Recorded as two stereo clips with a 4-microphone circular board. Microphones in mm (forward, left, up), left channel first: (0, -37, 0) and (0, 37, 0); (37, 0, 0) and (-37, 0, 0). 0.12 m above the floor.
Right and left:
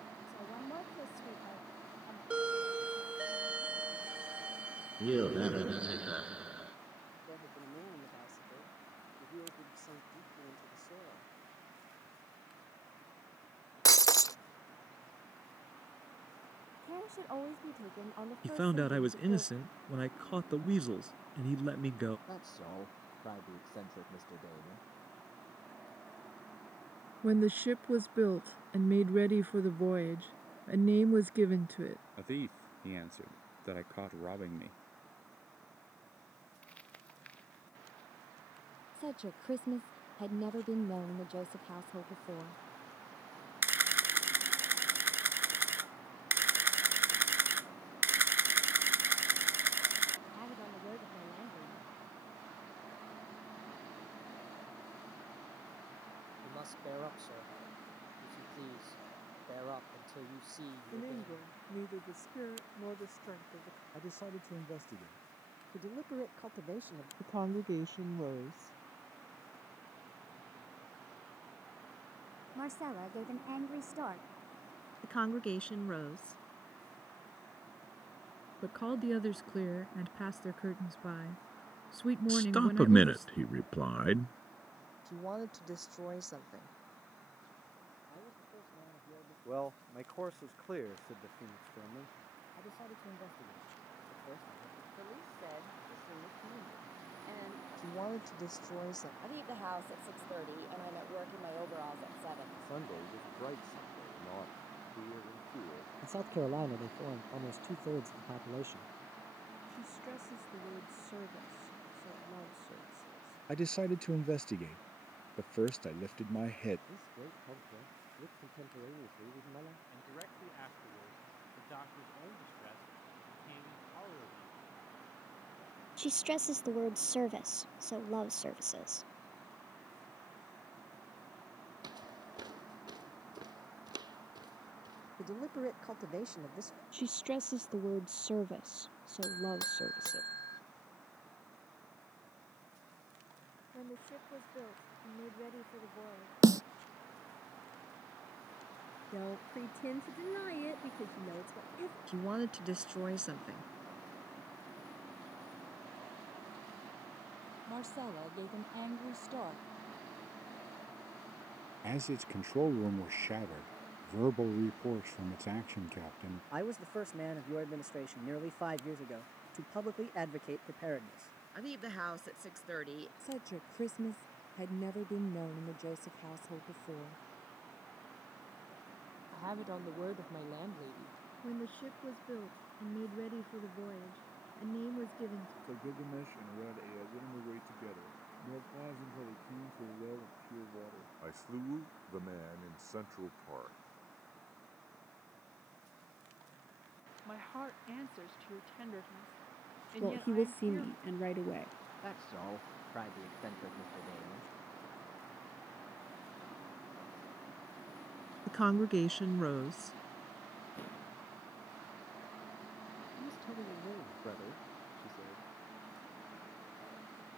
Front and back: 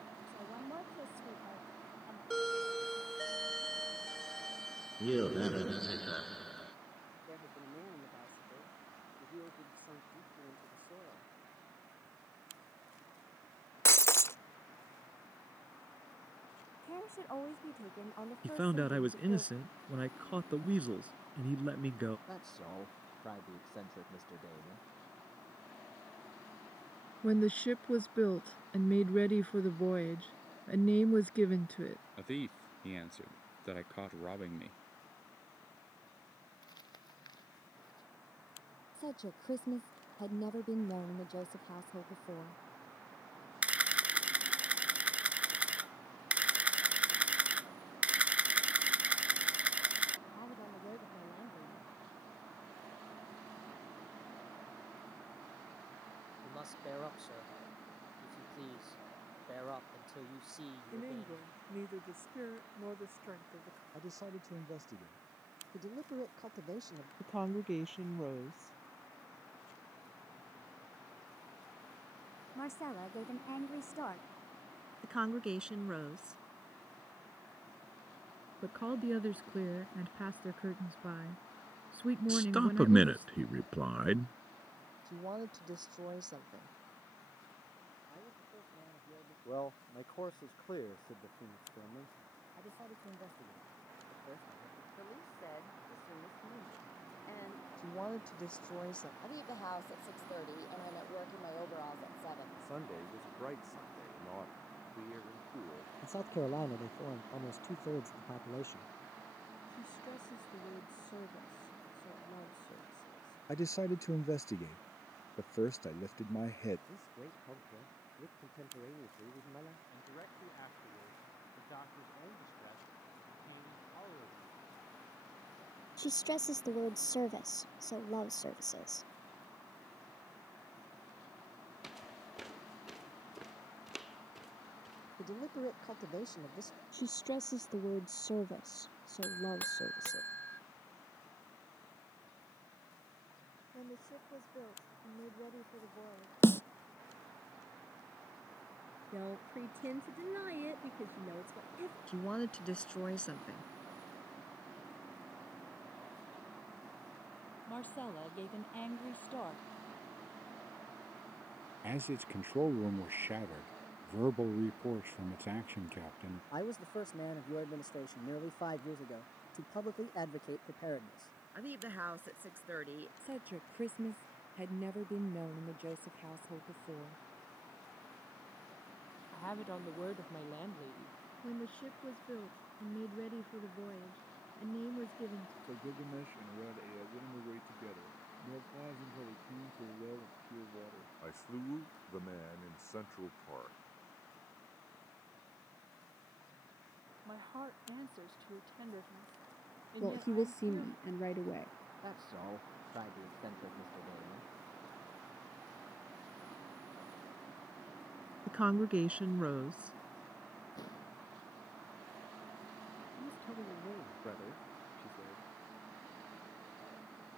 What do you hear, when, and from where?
0.3 s a woman speaking: 125° right
2.3 s a doorbell: 75° left
7.3 s a woman speaking: 110° right
13.8 s breaking glass: 55° right
16.8 s a woman speaking: 55° left
18.4 s a man speaking: 150° left
22.3 s a man speaking: 80° right
27.2 s a woman speaking: 55° left
32.2 s a man speaking: 85° left
36.6 s crumpling: 15° right
39.0 s a woman speaking: 20° left
43.6 s a camera shutter: 125° left
50.3 s a woman speaking: 10° left
56.4 s a man speaking: 100° left
60.9 s a woman speaking: 120° right
63.9 s a man speaking: 145° right
65.7 s a man speaking: 155° left
67.2 s a woman speaking: 95° left
72.5 s a woman speaking: 50° left
75.0 s a woman speaking: 125° right
78.6 s a woman speaking: 175° right
82.3 s a man speaking: 130° right
85.0 s a woman speaking: straight behind
88.1 s a man speaking: 75° right
89.5 s a man speaking: 5° left
92.6 s a man speaking: 120° right
95.0 s a woman speaking: 50° left
97.8 s a woman speaking: 75° right
99.2 s a woman speaking: 35° left
102.6 s a man speaking: 90° right
106.0 s a man speaking: 45° left
109.7 s a woman speaking: 10° left
113.5 s a man speaking: 15° right
116.9 s a man speaking: 90° left
119.9 s a man speaking: 30° right
126.0 s a woman speaking: 15° left
131.8 s footsteps: 95° left
135.2 s a man speaking: 15° left
136.9 s a woman speaking: 15° left
139.2 s a buzzer: 65° right
143.7 s a woman speaking: 25° right
146.4 s a snare drum: 55° left
149.1 s a woman speaking: 130° right
152.1 s a woman speaking: 45° left
157.7 s a woman speaking: 65° left
161.8 s a man speaking: 130° left
166.5 s a man speaking: 15° left
171.5 s a woman speaking: 165° left
173.2 s a woman speaking: 115° right
179.3 s a woman speaking: 65° left
181.4 s a woman speaking: 50° right
185.6 s a man speaking: 125° left
191.2 s a man speaking: 50° left
197.2 s a woman speaking: 170° left
200.0 s a woman speaking: 35° right
202.0 s a man speaking: 165° right
208.5 s a woman speaking: 170° right
210.8 s an explosion: 25° right
213.2 s a man speaking: 60° right